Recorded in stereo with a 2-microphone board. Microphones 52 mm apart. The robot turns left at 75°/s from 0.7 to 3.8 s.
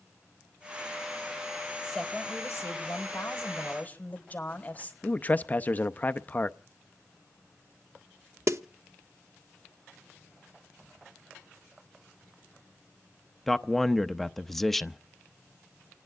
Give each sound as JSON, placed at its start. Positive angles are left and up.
{"t": 1.8, "sound": "a woman speaking", "azimuth_deg": 180, "distance_m": 3.5}
{"t": 5.0, "sound": "a man speaking", "side_deg": 30, "distance_m": 0.6}
{"t": 8.5, "sound": "a snare drum", "side_deg": -55, "distance_m": 0.8}
{"t": 13.5, "sound": "a man speaking", "side_deg": 5, "distance_m": 0.5}